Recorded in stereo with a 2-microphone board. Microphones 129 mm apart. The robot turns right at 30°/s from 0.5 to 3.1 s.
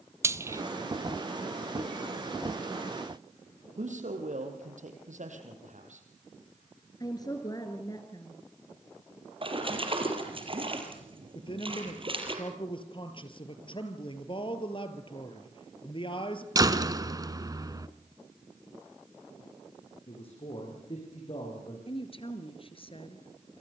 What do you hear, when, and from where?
0.2 s frying: 20° right (ahead or behind), 0.6 m; by 0.6 s 25° right (ahead or behind), 0.6 m
3.8 s a man speaking: 70° right (ahead or behind), 5.5 m
7.0 s a woman speaking: 30° left (ahead or behind), 2.5 m
9.4 s a splash: 45° right (ahead or behind), 4.5 m
11.3 s a man speaking: 40° left (ahead or behind), 3 m
16.6 s a door slam: 30° right (ahead or behind), 1.3 m
20.1 s a man speaking: 45° left (ahead or behind), 6.5 m
21.9 s a woman speaking: 45° left (ahead or behind), 2 m